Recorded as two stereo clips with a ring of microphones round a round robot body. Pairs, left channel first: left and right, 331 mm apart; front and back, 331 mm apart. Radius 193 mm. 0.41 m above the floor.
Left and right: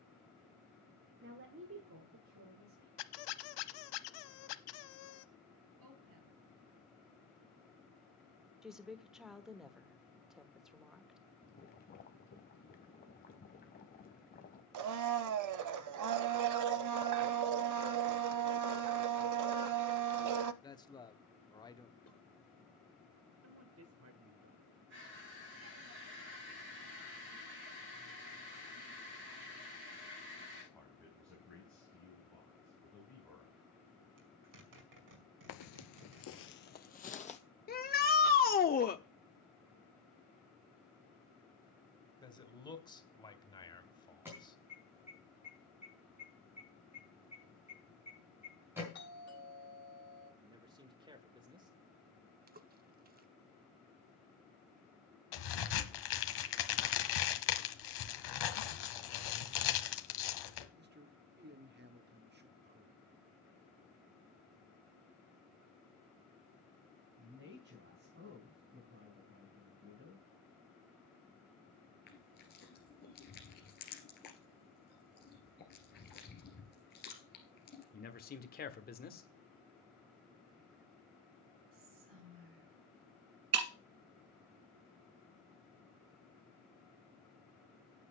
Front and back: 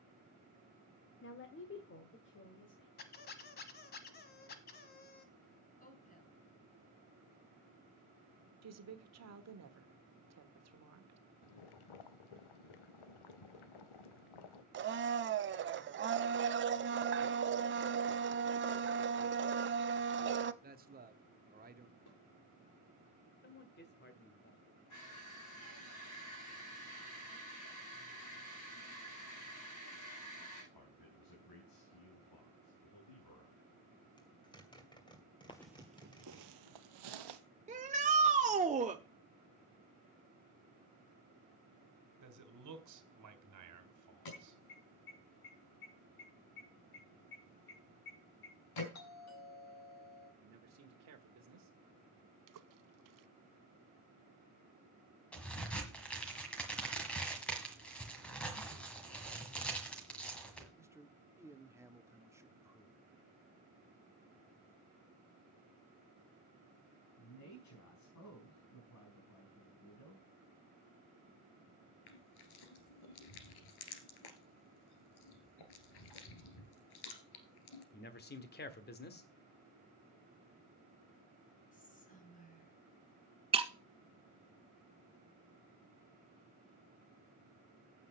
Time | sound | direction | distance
1.2 | a woman speaking | 40° right | 1.1 m
3.0 | a squeak | 65° left | 0.7 m
5.8 | a woman speaking | 65° right | 4 m
8.6 | a woman speaking | straight behind | 1.4 m
11.4 | boiling | 25° left | 0.6 m
14.7 | a blender | 125° right | 0.6 m
20.6 | a man speaking | 155° left | 1.1 m
22.1 | dishes clattering | 30° left | 6.5 m
23.4 | a man speaking | 55° right | 1.6 m
24.9 | crushing | 30° right | 7.5 m
30.7 | a man speaking | 5° left | 4 m
34.2 | a zipper | 75° right | 2.5 m
35.5 | footsteps | 75° left | 0.6 m
37.7 | a shout | 130° left | 0.9 m
42.2 | a man speaking | 165° left | 2 m
44.2 | an alarm | 5° right | 4.5 m
48.9 | a doorbell | 35° left | 3.5 m
50.4 | a man speaking | 165° right | 1.2 m
52.5 | a splash | 150° right | 0.6 m
55.3 | a crack | 85° left | 1.5 m
60.8 | a man speaking | 105° right | 1.0 m
67.2 | a man speaking | 30° right | 4.5 m
72.1 | crushing | 25° left | 1.9 m
77.9 | a man speaking | 45° left | 1.3 m
81.7 | whispering | 65° right | 3 m
83.5 | breaking glass | 105° right | 1.5 m